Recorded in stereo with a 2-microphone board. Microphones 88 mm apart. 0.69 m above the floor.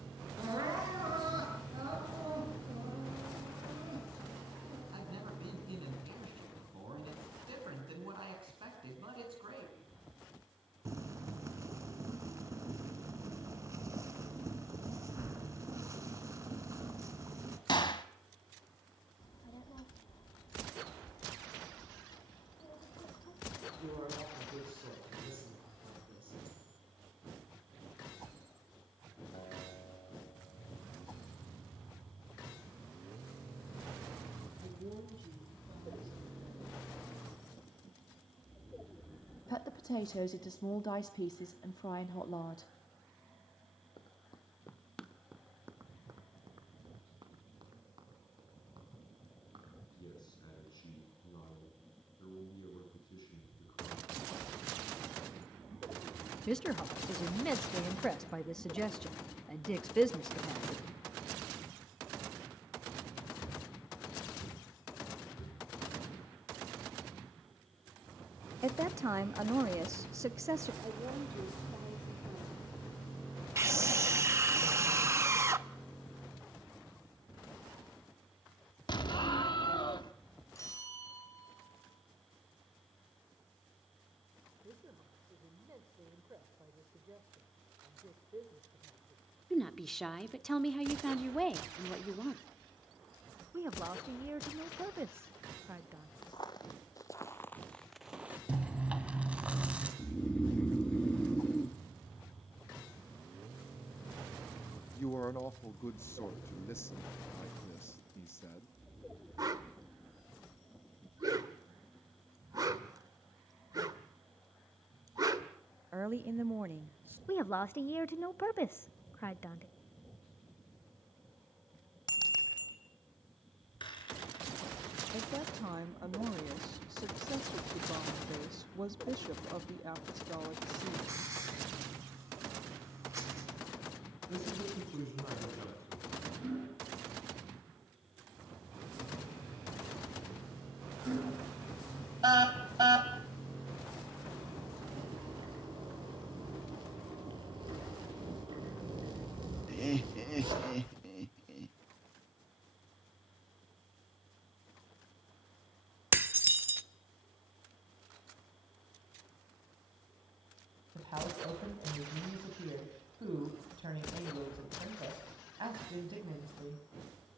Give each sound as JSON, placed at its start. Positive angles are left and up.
{"t": 0.4, "sound": "crying", "side_deg": -50, "distance_m": 9.0}
{"t": 4.9, "sound": "a man speaking", "side_deg": -70, "distance_m": 10.0}
{"t": 10.8, "sound": "boiling", "side_deg": -35, "distance_m": 2.5}
{"t": 17.7, "sound": "a gunshot", "side_deg": 60, "distance_m": 1.2}
{"t": 19.2, "sound": "a child speaking", "side_deg": 55, "distance_m": 1.2}
{"t": 23.8, "sound": "a man speaking", "side_deg": -80, "distance_m": 9.0}
{"t": 26.4, "sound": "a dropped coin", "side_deg": 70, "distance_m": 7.5}
{"t": 29.3, "sound": "a guitar", "side_deg": 80, "distance_m": 4.0}
{"t": 34.6, "sound": "a woman speaking", "side_deg": -70, "distance_m": 9.5}
{"t": 39.5, "sound": "a woman speaking", "side_deg": 50, "distance_m": 0.9}
{"t": 44.0, "sound": "running footsteps", "side_deg": 65, "distance_m": 1.8}
{"t": 49.9, "sound": "a man speaking", "side_deg": 55, "distance_m": 8.0}
{"t": 56.5, "sound": "a woman speaking", "side_deg": 10, "distance_m": 0.8}
{"t": 63.4, "sound": "a thud", "side_deg": 45, "distance_m": 9.5}
{"t": 68.6, "sound": "a woman speaking", "side_deg": -35, "distance_m": 1.0}
{"t": 70.8, "sound": "a woman speaking", "side_deg": -60, "distance_m": 1.7}
{"t": 73.5, "sound": "a scream", "side_deg": -30, "distance_m": 1.0}
{"t": 78.9, "sound": "an explosion", "side_deg": 60, "distance_m": 1.2}
{"t": 80.5, "sound": "a bell", "side_deg": 35, "distance_m": 3.5}
{"t": 84.6, "sound": "a woman speaking", "side_deg": -35, "distance_m": 2.5}
{"t": 89.5, "sound": "a woman speaking", "side_deg": 5, "distance_m": 1.3}
{"t": 93.5, "sound": "a woman speaking", "side_deg": -25, "distance_m": 0.6}
{"t": 96.2, "sound": "footsteps", "side_deg": 55, "distance_m": 1.2}
{"t": 98.5, "sound": "chewing", "side_deg": -15, "distance_m": 2.5}
{"t": 100.0, "sound": "snoring", "side_deg": 10, "distance_m": 1.1}
{"t": 105.0, "sound": "a man speaking", "side_deg": 30, "distance_m": 0.8}
{"t": 109.4, "sound": "a whoosh", "side_deg": -45, "distance_m": 1.4}
{"t": 115.9, "sound": "a woman speaking", "side_deg": -25, "distance_m": 0.7}
{"t": 117.3, "sound": "a woman speaking", "side_deg": 25, "distance_m": 0.7}
{"t": 122.1, "sound": "a bicycle bell", "side_deg": 55, "distance_m": 3.0}
{"t": 123.8, "sound": "a rattle", "side_deg": 65, "distance_m": 4.5}
{"t": 125.1, "sound": "a woman speaking", "side_deg": -45, "distance_m": 0.8}
{"t": 131.1, "sound": "a hiss", "side_deg": -35, "distance_m": 7.5}
{"t": 134.3, "sound": "a man speaking", "side_deg": -35, "distance_m": 7.0}
{"t": 136.4, "sound": "hammering", "side_deg": -15, "distance_m": 8.5}
{"t": 142.2, "sound": "a car horn", "side_deg": -50, "distance_m": 2.5}
{"t": 144.2, "sound": "a zipper", "side_deg": -60, "distance_m": 7.5}
{"t": 149.7, "sound": "laughter", "side_deg": 5, "distance_m": 0.5}
{"t": 156.1, "sound": "dishes clattering", "side_deg": -25, "distance_m": 0.6}
{"t": 160.9, "sound": "a man speaking", "side_deg": -65, "distance_m": 4.0}